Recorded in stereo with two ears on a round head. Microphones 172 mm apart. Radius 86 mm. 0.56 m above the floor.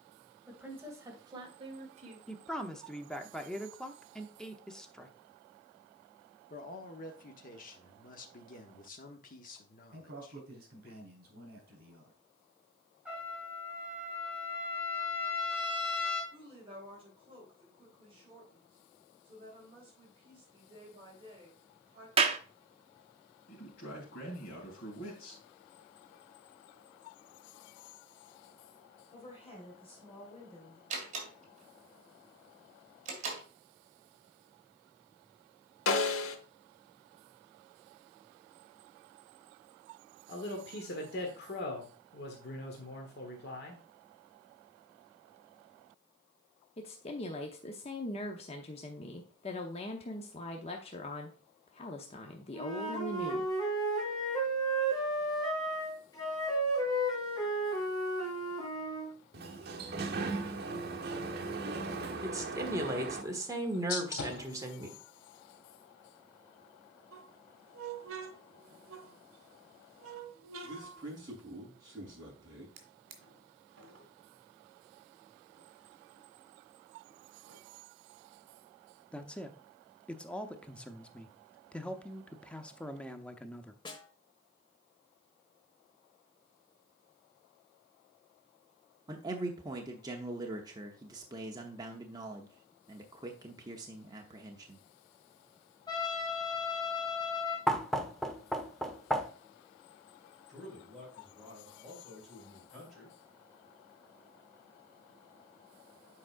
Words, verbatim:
The princess had flatly refused. He promised to be back by eight o'clock, and eight is striking. For all refutation must begin with some piece of knowledge. Pencroft looked at his companions, one after the other. Truly thou art a cloak that quickly shortens, so that unless we piece thee day by day, I... It would drive Granny out of her wits. Overhead at the small window. A little piece of a dead crow, was Bruno's mournful reply. It stimulates the same nerve centers in me that a lantern slide lecture on Palestine, the old and the new. It stimulates the same nerve centers in me. This principle, since that day, that's it. It's all that concerns me, to help you to pass for a man like another. On every point of general literature, he displays unbounded knowledge and a quick and piercing apprehension. Surely luck has brought us also to a new country.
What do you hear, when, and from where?
0.5 s a woman speaking: 5° right (ahead or behind), 2.5 m; by 2.2 s 40° right (ahead or behind), 2 m
2.3 s a woman speaking: 5° left (ahead or behind), 0.9 m
6.5 s a man speaking: 45° left (ahead or behind), 0.9 m
9.9 s a man speaking: 55° right (ahead or behind), 4 m
13.1 s a trumpet: 5° right (ahead or behind), 3.5 m
16.3 s a woman speaking: 30° right (ahead or behind), 3.5 m
22.2 s a clap: 30° right (ahead or behind), 0.7 m
23.5 s a man speaking: 55° left (ahead or behind), 3 m
29.1 s a woman speaking: 30° left (ahead or behind), 3 m
30.9 s a door slam: 40° right (ahead or behind), 2 m
35.9 s a snare drum: 75° left (ahead or behind), 1.0 m
40.3 s a man speaking: 60° left (ahead or behind), 1.5 m
46.8 s a woman speaking: 35° left (ahead or behind), 0.8 m
52.5 s a flute: 20° left (ahead or behind), 3 m
59.3 s a sliding door: 55° right (ahead or behind), 1.1 m
62.2 s a woman speaking: 15° right (ahead or behind), 1.5 m
63.9 s a gunshot: 75° left (ahead or behind), 3 m
67.1 s a squeak: 80° right, 1.2 m
70.6 s a man speaking: 20° right (ahead or behind), 5.5 m
72.8 s a drawer: 65° right (ahead or behind), 2 m
79.1 s a man speaking: 5° left (ahead or behind), 0.7 m
83.8 s a snare drum: 25° left (ahead or behind), 1.1 m
89.1 s a man speaking: 20° right (ahead or behind), 0.9 m
95.9 s a trumpet: 20° left (ahead or behind), 3.5 m
97.7 s knocking: centre (ahead or behind), 0.8 m
100.5 s a man speaking: 5° right (ahead or behind), 4.5 m